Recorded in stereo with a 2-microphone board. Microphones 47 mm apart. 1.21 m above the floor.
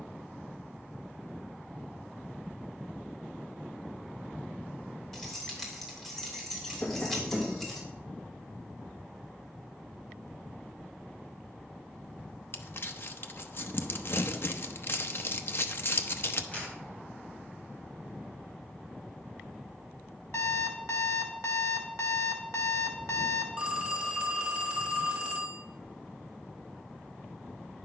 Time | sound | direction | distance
5.1 | keys jangling | 5° left (ahead or behind) | 2.5 m
6.8 | tapping | 25° left (ahead or behind) | 1.9 m
12.5 | crumpling | 55° left (ahead or behind) | 0.8 m
16.5 | a camera shutter | 35° left (ahead or behind) | 5.5 m
20.3 | an alarm clock | 70° left (ahead or behind) | 1.9 m
23.6 | a phone ringing | 15° right (ahead or behind) | 2.5 m